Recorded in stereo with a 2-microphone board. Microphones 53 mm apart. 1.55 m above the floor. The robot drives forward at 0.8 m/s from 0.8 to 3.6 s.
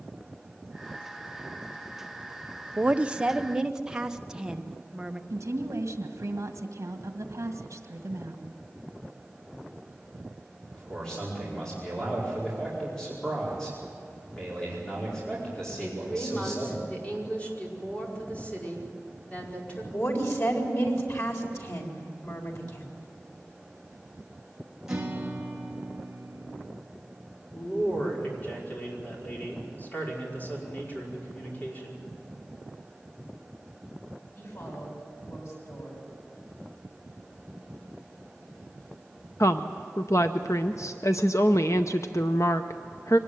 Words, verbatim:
Forty-seven minutes past ten. Murmured. Continuation of Fremont's account of the passage through the mountain. For something must be allowed for the effect of surprise. Bailey had not expected to see what was so sudden. The English did more for the city than the Turks. Forty-seven minutes past ten. Murmured the count. Lord, ejaculated that lady, starting at the sudden nature of the communication. He followed, closed the door. Come, replied the prince, as his only answer to the remark. Her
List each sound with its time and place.
2.8 s a woman speaking: 30° right (ahead or behind), 0.6 m; by 5.2 s 15° right (ahead or behind), 1.2 m
5.3 s a woman speaking: 60° right (ahead or behind), 1.9 m
10.7 s a man speaking: 15° left (ahead or behind), 4.5 m
15.8 s a woman speaking: 25° left (ahead or behind), 5 m
19.9 s a woman speaking: 60° left (ahead or behind), 4 m
24.9 s a guitar: 10° right (ahead or behind), 3.5 m
27.5 s a man speaking: 35° left (ahead or behind), 5 m
34.4 s a woman speaking: 70° left (ahead or behind), 9 m
39.4 s a woman speaking: 65° left (ahead or behind), 0.7 m